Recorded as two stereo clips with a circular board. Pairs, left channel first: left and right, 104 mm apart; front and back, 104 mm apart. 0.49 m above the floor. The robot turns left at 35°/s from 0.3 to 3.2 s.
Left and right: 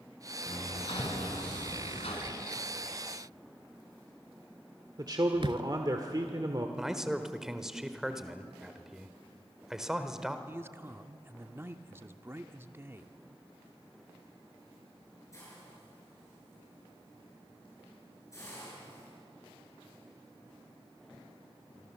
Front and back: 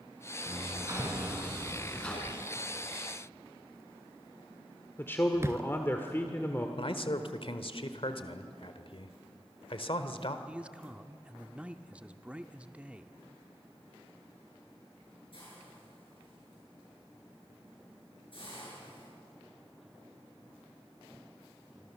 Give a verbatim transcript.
The children were on their feet in a moment. When I served the king's chief herdsman, added he, I saw his daughter. He is calm, and the night is as bright as day.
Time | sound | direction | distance
0.5 | hammering | 135° left | 4.5 m
2.2 | a thud | 85° right | 0.8 m
5.0 | a man speaking | 60° right | 1.5 m
6.8 | a man speaking | 5° right | 1.3 m
10.5 | a man speaking | 120° right | 0.7 m
15.3 | a hiss | 30° left | 9.5 m